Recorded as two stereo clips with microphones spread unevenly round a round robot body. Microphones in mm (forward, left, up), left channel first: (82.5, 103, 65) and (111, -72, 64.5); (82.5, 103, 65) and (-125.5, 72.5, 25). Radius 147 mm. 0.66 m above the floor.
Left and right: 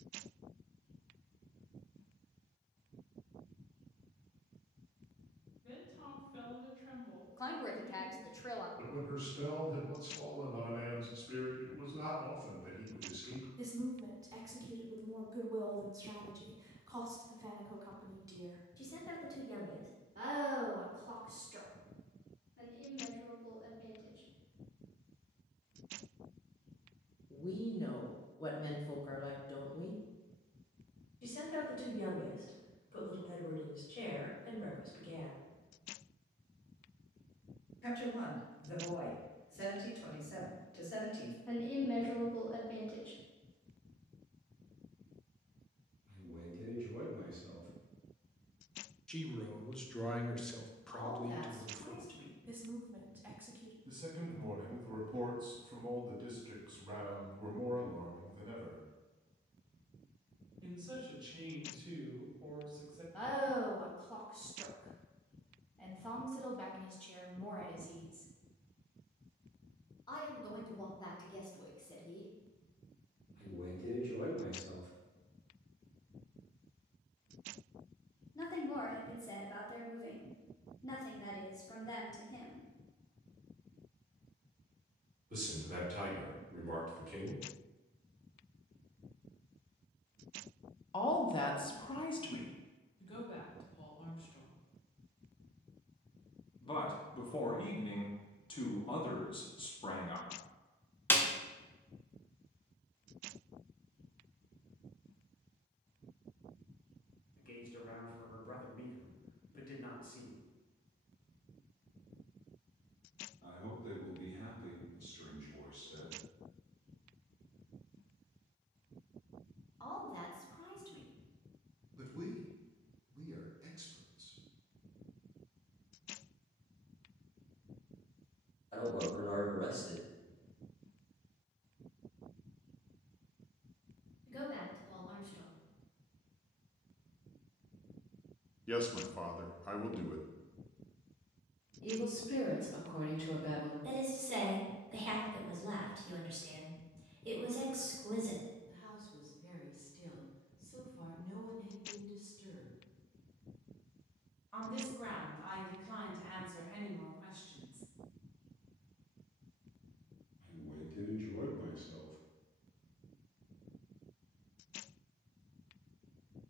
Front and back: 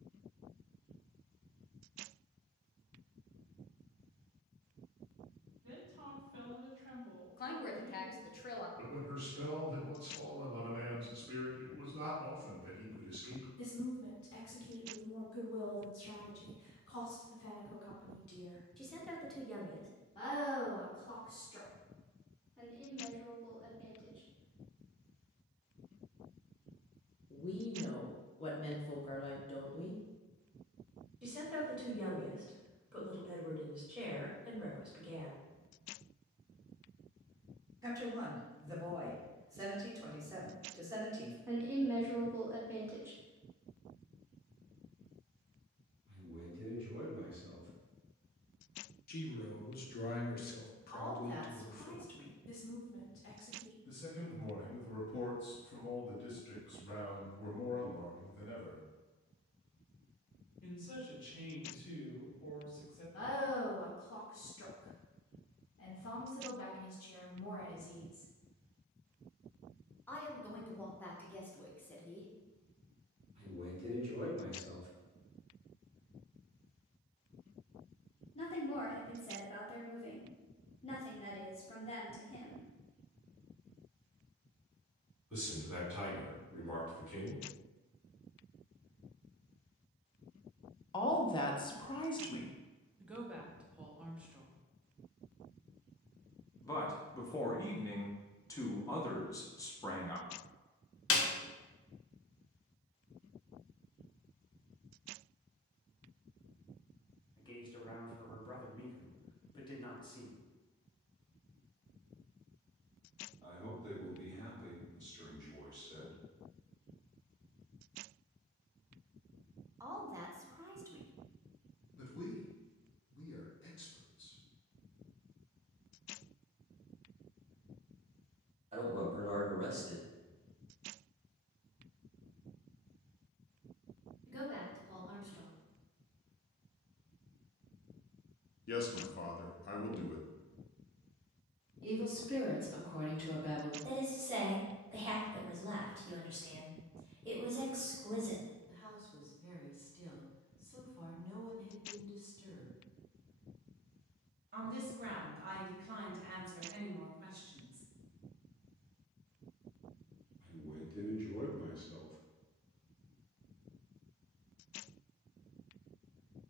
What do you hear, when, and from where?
5.6 s a woman speaking: 120° left, 1.8 m
7.4 s a woman speaking: 35° left, 0.6 m
8.8 s a man speaking: 140° right, 1.0 m
13.6 s a woman speaking: 10° right, 1.0 m
18.8 s a woman speaking: 125° left, 0.7 m
20.1 s a woman speaking: 60° right, 0.9 m
22.6 s a woman speaking: 100° left, 1.9 m
27.3 s a woman speaking: 60° left, 0.5 m
31.2 s a woman speaking: 110° left, 1.7 m
37.8 s a woman speaking: 120° left, 1.4 m
41.5 s a woman speaking: 170° left, 0.5 m
46.1 s a man speaking: 115° right, 1.3 m
49.1 s a man speaking: 15° left, 0.6 m
50.9 s a woman speaking: 100° left, 1.0 m
52.5 s a woman speaking: straight ahead, 0.9 m
53.9 s a man speaking: 20° right, 1.3 m
60.6 s a man speaking: 35° right, 1.3 m
63.1 s a woman speaking: 5° left, 0.9 m
70.1 s a woman speaking: 105° left, 0.8 m
73.3 s a man speaking: 135° left, 1.7 m
78.3 s a woman speaking: 55° left, 0.7 m
85.3 s a man speaking: 100° right, 1.5 m
90.9 s a woman speaking: 75° left, 0.5 m
93.0 s a woman speaking: 125° left, 0.7 m
96.6 s a man speaking: 90° left, 0.5 m
101.1 s a snare drum: 20° left, 0.5 m
107.4 s a man speaking: 80° left, 1.2 m
113.4 s a man speaking: 125° left, 1.5 m
119.8 s a woman speaking: 145° left, 0.6 m
122.0 s a man speaking: 15° right, 1.2 m
128.7 s a man speaking: 150° left, 1.7 m
134.3 s a woman speaking: 120° left, 1.9 m
138.7 s a man speaking: 20° left, 0.5 m
141.8 s a woman speaking: 80° left, 1.2 m
143.8 s a woman speaking: 110° right, 1.4 m
148.7 s a woman speaking: 95° left, 1.6 m
154.5 s a woman speaking: 175° right, 1.2 m
160.4 s a man speaking: 80° left, 1.5 m